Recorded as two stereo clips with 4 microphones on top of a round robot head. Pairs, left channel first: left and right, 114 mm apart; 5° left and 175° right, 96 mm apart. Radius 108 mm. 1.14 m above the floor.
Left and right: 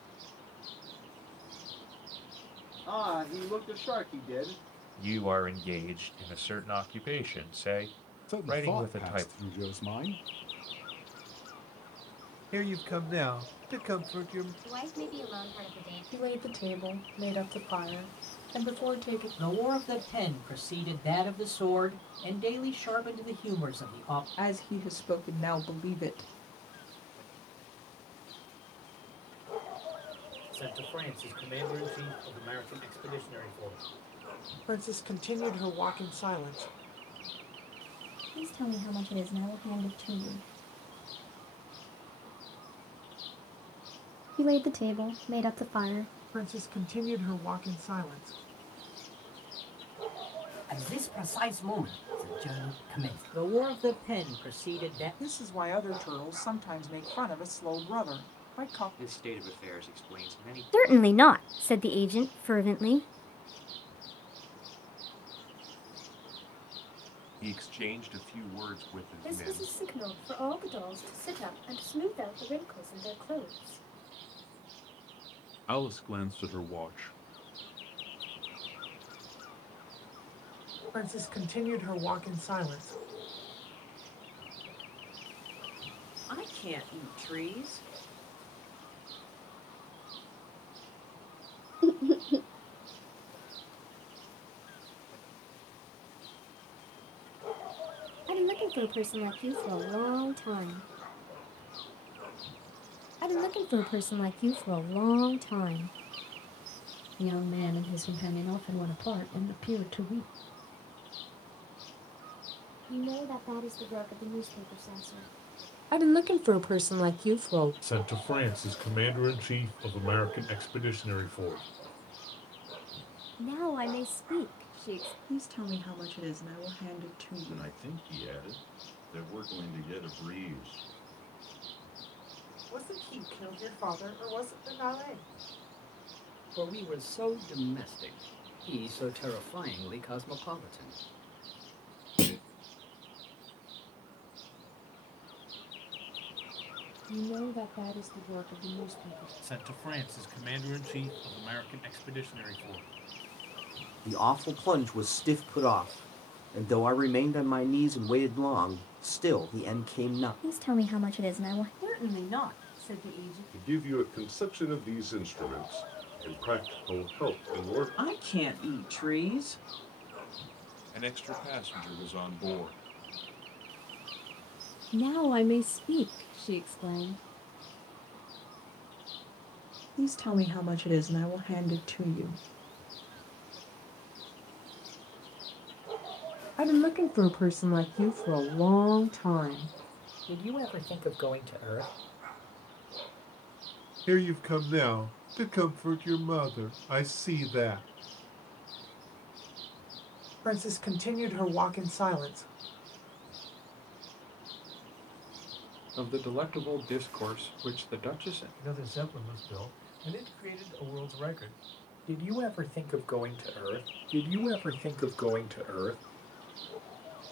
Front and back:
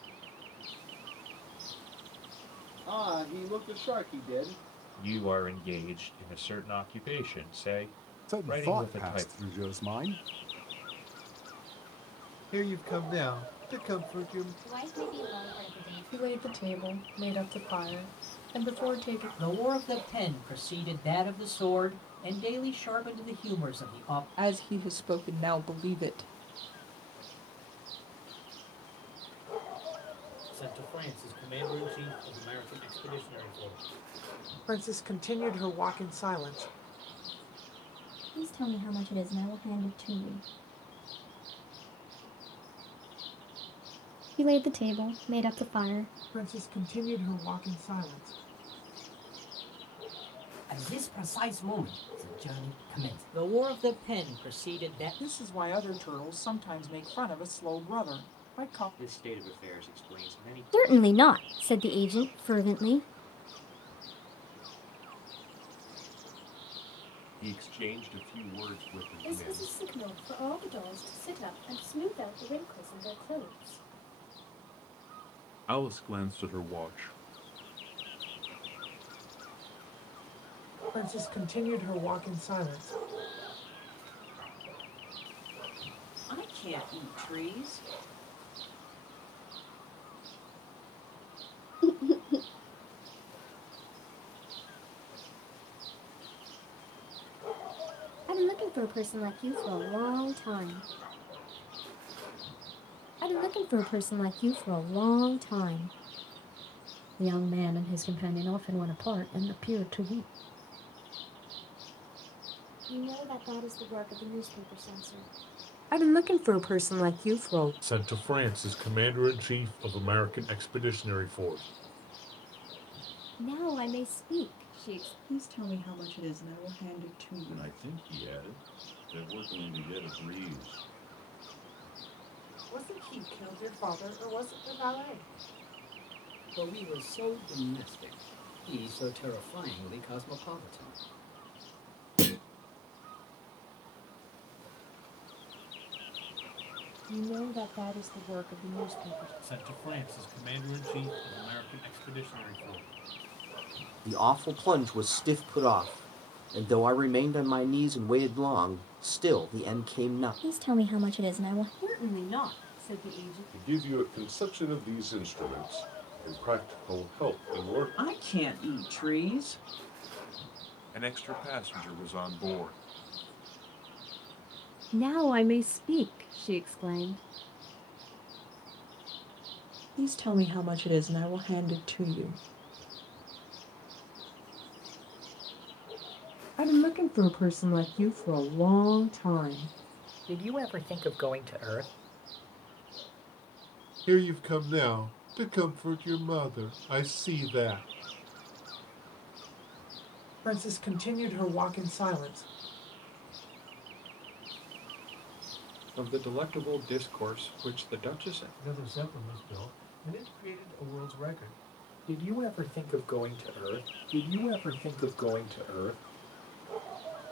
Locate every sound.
2.9 s a man speaking: 175° left, 1.3 m
5.0 s a man speaking: 15° right, 0.9 m
8.3 s a man speaking: 125° left, 0.7 m
12.5 s a man speaking: 30° right, 0.9 m
14.6 s a woman speaking: 10° left, 3 m
16.1 s a woman speaking: 40° left, 1.8 m
19.4 s a man speaking: 35° left, 2 m
24.4 s a woman speaking: 150° left, 0.8 m
30.5 s a man speaking: 20° left, 2.5 m
34.7 s a woman speaking: 60° left, 1.2 m
38.4 s a woman speaking: 40° left, 1.9 m
44.4 s a woman speaking: 155° right, 0.5 m
46.3 s a woman speaking: 10° right, 1.5 m
50.7 s a man speaking: 10° left, 3 m
53.3 s a man speaking: 160° right, 1.2 m
55.2 s a woman speaking: 35° left, 1.2 m
59.0 s a man speaking: 5° left, 2 m
60.7 s a woman speaking: 15° left, 0.6 m
67.4 s a man speaking: straight ahead, 1.5 m
69.2 s a woman speaking: 10° left, 2 m
75.7 s a man speaking: 150° left, 0.7 m
80.9 s a woman speaking: 15° left, 3 m
86.3 s a woman speaking: 15° left, 1.5 m
91.8 s laughter: 30° right, 0.7 m
98.3 s a woman speaking: 130° right, 0.5 m
103.2 s a woman speaking: 45° left, 0.5 m
107.2 s a woman speaking: 125° left, 1.0 m
112.9 s a woman speaking: 160° right, 1.1 m
115.9 s a woman speaking: 120° right, 0.7 m
117.8 s a man speaking: 145° left, 1.1 m
123.4 s a woman speaking: 20° left, 0.9 m
125.3 s a woman speaking: straight ahead, 2 m
127.5 s a man speaking: straight behind, 1.8 m
132.7 s a woman speaking: 20° left, 2.5 m
136.6 s a man speaking: 10° left, 1.5 m
142.2 s a clunk: 145° left, 0.5 m
147.1 s a woman speaking: 110° left, 1.0 m
149.4 s a man speaking: straight ahead, 1.6 m
154.1 s a man speaking: 150° left, 1.1 m
160.4 s a woman speaking: 160° left, 0.7 m
161.8 s a woman speaking: 30° left, 2.5 m
163.5 s a man speaking: 170° left, 1.6 m
168.0 s a woman speaking: 45° left, 1.9 m
170.9 s a man speaking: 75° left, 1.1 m
174.9 s a woman speaking: 110° left, 0.7 m
180.0 s a woman speaking: 155° left, 1.1 m
186.6 s a woman speaking: 25° left, 0.9 m
190.3 s a man speaking: 110° left, 1.0 m
194.1 s a man speaking: 155° right, 1.1 m
200.4 s a woman speaking: 25° left, 2.5 m
206.0 s a man speaking: 160° right, 1.3 m
208.6 s a man speaking: 25° left, 3 m
212.1 s a man speaking: 15° left, 2 m
214.1 s a man speaking: straight ahead, 2.5 m